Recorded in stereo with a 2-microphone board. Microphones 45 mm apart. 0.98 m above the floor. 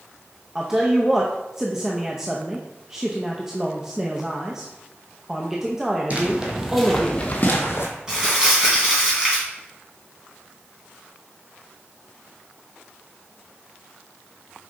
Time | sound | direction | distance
0.6 | a woman speaking | 10° right (ahead or behind) | 0.7 m
6.1 | footsteps | 35° right (ahead or behind) | 1.9 m
8.1 | crumpling | 15° right (ahead or behind) | 2.5 m